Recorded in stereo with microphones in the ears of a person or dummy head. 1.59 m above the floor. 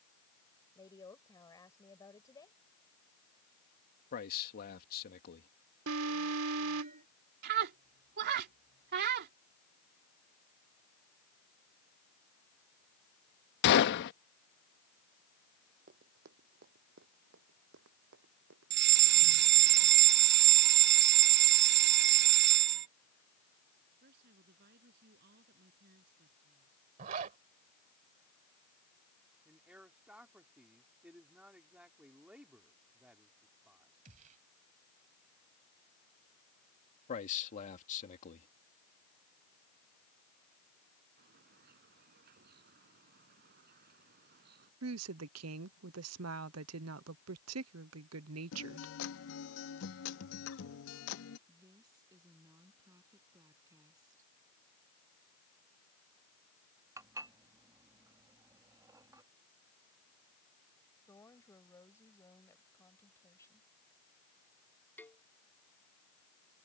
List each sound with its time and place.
0.8 s a woman speaking: 20° left (ahead or behind)
4.1 s a man speaking: 50° left (ahead or behind)
5.9 s an alarm: 85° right
7.4 s a scream: 60° right (ahead or behind)
13.6 s a gunshot: 60° left (ahead or behind)
15.9 s running footsteps: 50° right (ahead or behind); by 19.7 s 75° right (ahead or behind)
18.7 s a fire alarm: 55° right (ahead or behind)
24.0 s a woman speaking: 55° right (ahead or behind)
27.0 s a zipper: 45° right (ahead or behind)
29.4 s a man speaking: 10° right (ahead or behind)
34.0 s a gunshot: 40° right (ahead or behind)
37.1 s a man speaking: 40° left (ahead or behind)
41.2 s a bird: 55° right (ahead or behind)
44.8 s a woman speaking: 80° right
48.5 s a guitar: 75° left (ahead or behind)
51.5 s a woman speaking: 20° right (ahead or behind)
57.0 s dishes clattering: 20° right (ahead or behind)
61.1 s a woman speaking: 15° left (ahead or behind)
65.0 s a cowbell: 5° left (ahead or behind)